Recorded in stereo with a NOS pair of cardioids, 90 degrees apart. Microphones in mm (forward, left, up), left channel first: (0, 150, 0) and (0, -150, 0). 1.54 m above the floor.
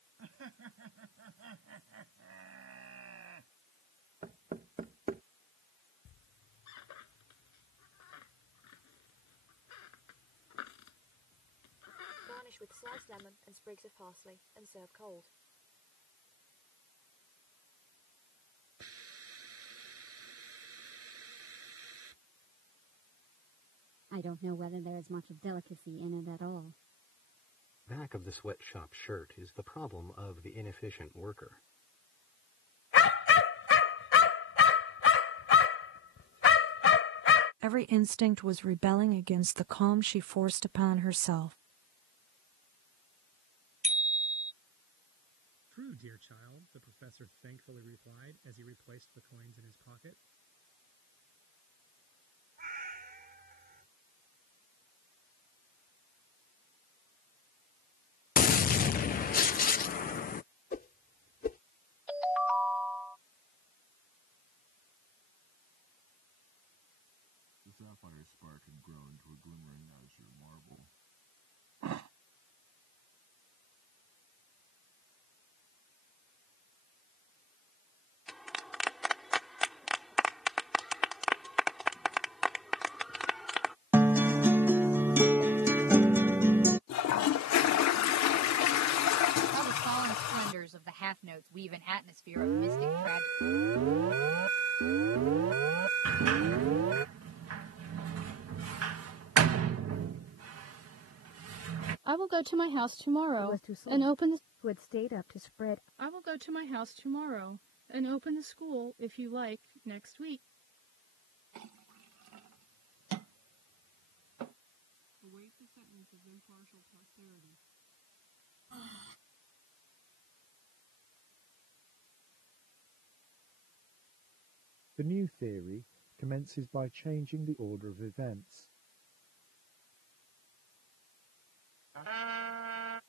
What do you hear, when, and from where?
0.2 s laughter: 50° right
4.2 s knocking: 25° right
6.0 s a squeak: 65° left
12.3 s a woman speaking: 5° right
18.8 s a hiss: 50° right
24.1 s a woman speaking: 40° right
27.9 s a man speaking: 5° left
32.9 s a dog barking: 50° left
37.6 s a woman speaking: 65° right
43.8 s a bicycle bell: 20° right
45.7 s a man speaking: 45° right
52.6 s a cat meowing: 30° right
58.4 s a gunshot: 30° left
60.7 s a whoosh: 30° left
62.1 s a ringtone: 5° right
67.7 s a man speaking: 55° right
71.8 s a thud: 65° right
78.3 s a clap: straight ahead
83.9 s a guitar: 5° right
86.9 s a toilet flushing: 60° left
89.5 s a woman speaking: 65° right
92.4 s an alarm: 55° right
96.0 s a sliding door: 50° right
102.1 s a woman speaking: 15° right
103.4 s a woman speaking: 45° left
106.0 s a woman speaking: 40° right
111.5 s a clink: 70° right
115.2 s a woman speaking: 65° right
118.7 s breathing: 40° right
125.0 s a man speaking: 30° right
131.9 s a trumpet: 50° right